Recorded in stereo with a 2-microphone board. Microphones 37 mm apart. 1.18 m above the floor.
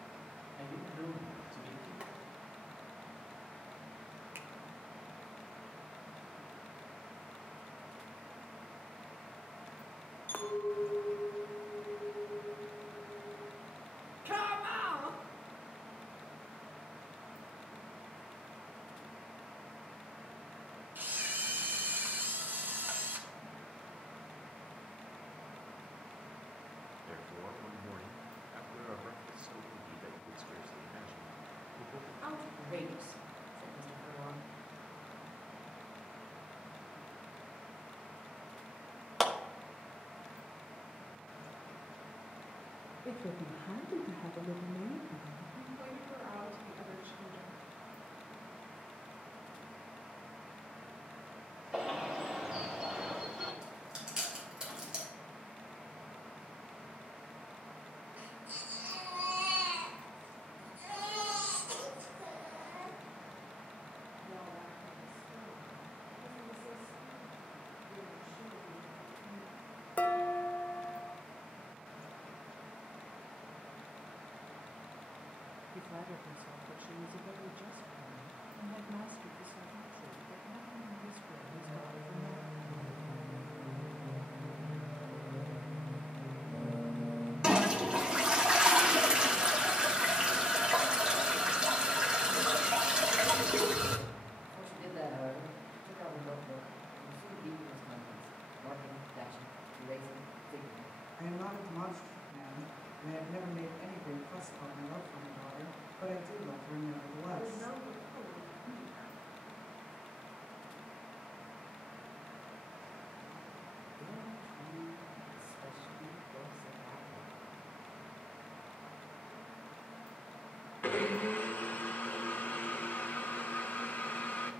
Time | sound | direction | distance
0.6 | a man speaking | 15° right (ahead or behind) | 3 m
2.0 | boiling | 30° right (ahead or behind) | 1.1 m
4.3 | a finger snap | 75° right (ahead or behind) | 0.6 m
10.3 | a clink | 65° left (ahead or behind) | 0.5 m
14.2 | a shout | 75° right (ahead or behind) | 1.5 m
20.9 | a camera shutter | 65° right (ahead or behind) | 0.9 m
27.1 | a man speaking | 30° right (ahead or behind) | 0.6 m
32.2 | a woman speaking | 40° right (ahead or behind) | 2.5 m
39.2 | a clap | centre (ahead or behind) | 0.8 m
43.0 | a woman speaking | 45° left (ahead or behind) | 0.7 m
45.5 | a woman speaking | 75° right (ahead or behind) | 1.4 m
51.7 | a bird | 20° right (ahead or behind) | 2.5 m
53.6 | chewing | 25° right (ahead or behind) | 3.5 m
58.2 | a baby crying | 55° right (ahead or behind) | 3 m
64.2 | a woman speaking | 5° right (ahead or behind) | 1.4 m
70.0 | dishes clattering | 50° left (ahead or behind) | 0.6 m
75.7 | a woman speaking | 45° right (ahead or behind) | 0.7 m
81.4 | singing | 25° left (ahead or behind) | 1.5 m
87.4 | a toilet flushing | 25° right (ahead or behind) | 1.0 m
94.4 | a man speaking | 50° right (ahead or behind) | 2.5 m
101.2 | a woman speaking | 10° left (ahead or behind) | 1.6 m
107.3 | a woman speaking | 80° right | 1.6 m
114.0 | a man speaking | 35° right (ahead or behind) | 1.2 m
120.8 | a blender | 60° left (ahead or behind) | 0.7 m